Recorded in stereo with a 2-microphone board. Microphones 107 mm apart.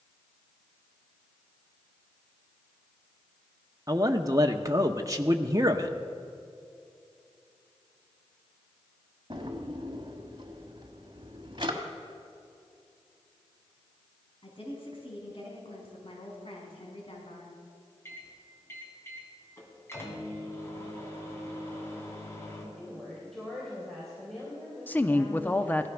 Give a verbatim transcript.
I wanted to let it go, but she wouldn't hear of it. I didn't succeed in getting a glimpse of my old friend, Henry Dunbar. Singing with all that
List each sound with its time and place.
3.9 s a man speaking: 35° right (ahead or behind), 0.7 m
9.3 s a drawer: 45° right (ahead or behind), 1.5 m
14.4 s a woman speaking: 55° left (ahead or behind), 4.5 m
18.1 s a microwave: 25° left (ahead or behind), 3 m
22.8 s a woman speaking: 5° left (ahead or behind), 3.5 m
24.9 s a man speaking: 15° left (ahead or behind), 0.6 m